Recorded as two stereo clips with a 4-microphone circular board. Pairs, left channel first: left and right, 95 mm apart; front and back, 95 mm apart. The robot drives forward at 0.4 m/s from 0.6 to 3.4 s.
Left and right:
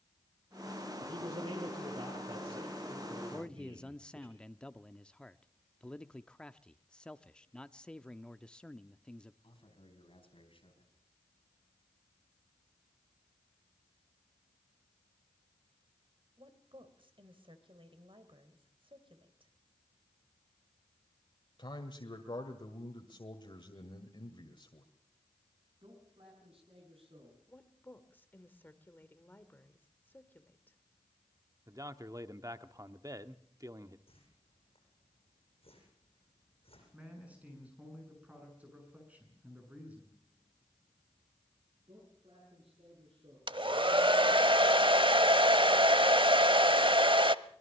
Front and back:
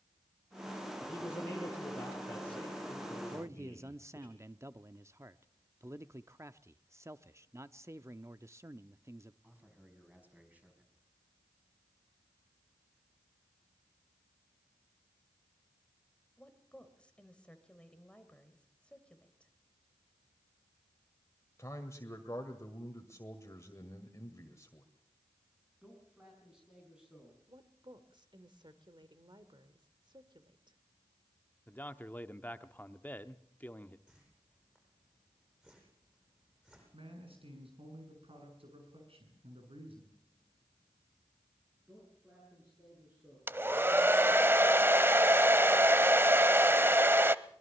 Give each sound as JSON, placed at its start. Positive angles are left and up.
{"t": 1.0, "sound": "a man speaking", "azimuth_deg": -65, "distance_m": 10.0}
{"t": 3.3, "sound": "a man speaking", "azimuth_deg": 160, "distance_m": 0.6}
{"t": 9.4, "sound": "a man speaking", "azimuth_deg": 105, "distance_m": 5.5}
{"t": 16.4, "sound": "a woman speaking", "azimuth_deg": -80, "distance_m": 2.5}
{"t": 21.6, "sound": "a man speaking", "azimuth_deg": 60, "distance_m": 1.9}
{"t": 25.8, "sound": "a man speaking", "azimuth_deg": -100, "distance_m": 6.5}
{"t": 27.5, "sound": "a woman speaking", "azimuth_deg": 155, "distance_m": 1.8}
{"t": 31.7, "sound": "a man speaking", "azimuth_deg": -60, "distance_m": 0.9}
{"t": 34.1, "sound": "a whoosh", "azimuth_deg": 100, "distance_m": 8.5}
{"t": 36.9, "sound": "a man speaking", "azimuth_deg": -165, "distance_m": 7.5}
{"t": 41.9, "sound": "a man speaking", "azimuth_deg": -110, "distance_m": 8.0}
{"t": 43.5, "sound": "a hair dryer", "azimuth_deg": -115, "distance_m": 0.6}